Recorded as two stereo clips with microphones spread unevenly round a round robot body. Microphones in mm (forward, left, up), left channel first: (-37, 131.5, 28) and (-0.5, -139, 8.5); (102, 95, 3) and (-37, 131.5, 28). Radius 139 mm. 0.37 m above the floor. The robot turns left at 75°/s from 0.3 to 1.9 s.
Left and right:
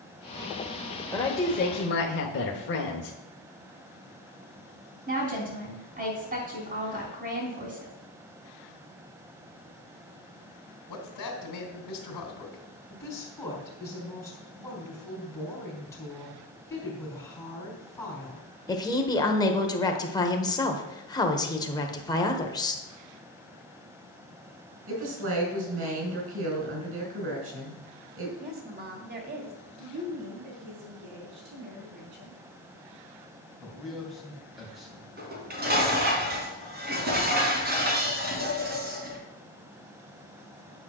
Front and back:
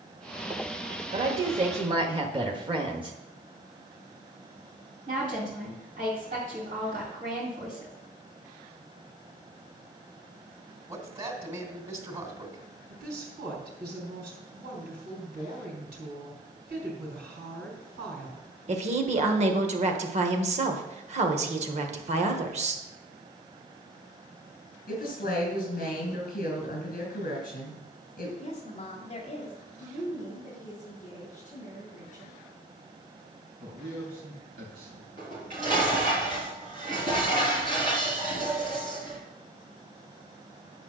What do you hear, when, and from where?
1.1 s a woman speaking: 175° left, 1.3 m; by 3.2 s 115° left, 1.3 m
5.1 s a woman speaking: 140° right, 3 m
10.9 s a man speaking: 110° left, 2.5 m
12.9 s a woman speaking: straight behind, 4 m
18.7 s a woman speaking: 170° left, 1.4 m
24.9 s a woman speaking: 40° right, 3.5 m
28.4 s a woman speaking: 40° right, 2 m
29.8 s a woman speaking: 90° right, 4.5 m
33.6 s a man speaking: 170° right, 3 m
35.2 s dishes clattering: 135° right, 3 m